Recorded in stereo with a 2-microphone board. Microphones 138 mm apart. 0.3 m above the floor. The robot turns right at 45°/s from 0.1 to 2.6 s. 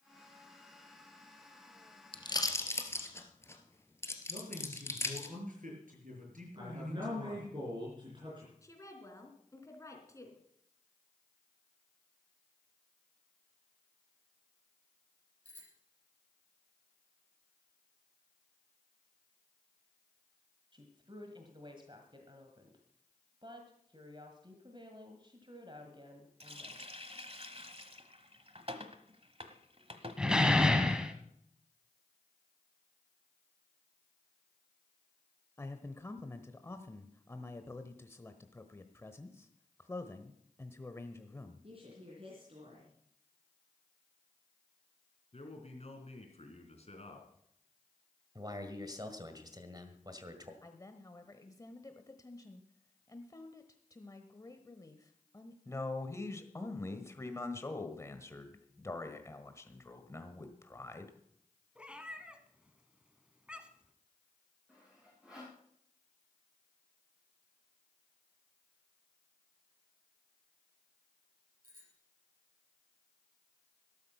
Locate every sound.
2.1 s a pop: 40° left (ahead or behind), 1.6 m; by 5.3 s 20° left (ahead or behind), 1.6 m
4.3 s a man speaking: 75° right (ahead or behind), 6 m
6.5 s a man speaking: 35° right (ahead or behind), 4.5 m
8.6 s a woman speaking: 25° left (ahead or behind), 3.5 m
15.4 s a bicycle bell: 10° left (ahead or behind), 7 m
20.7 s a woman speaking: 35° right (ahead or behind), 1.8 m
26.4 s a running tap: 45° right (ahead or behind), 1.1 m
30.2 s a door slam: 5° right (ahead or behind), 1.2 m
35.6 s a man speaking: 20° left (ahead or behind), 0.9 m
41.6 s a woman speaking: 45° right (ahead or behind), 3 m
45.3 s a man speaking: 50° left (ahead or behind), 3 m
48.4 s a man speaking: 30° right (ahead or behind), 1.8 m
50.6 s a woman speaking: 25° left (ahead or behind), 1.0 m
55.6 s a man speaking: 20° left (ahead or behind), 1.5 m
61.8 s a cat meowing: 10° right (ahead or behind), 1.3 m
64.7 s sawing: 5° right (ahead or behind), 7.5 m
71.6 s a bicycle bell: 80° right, 7.5 m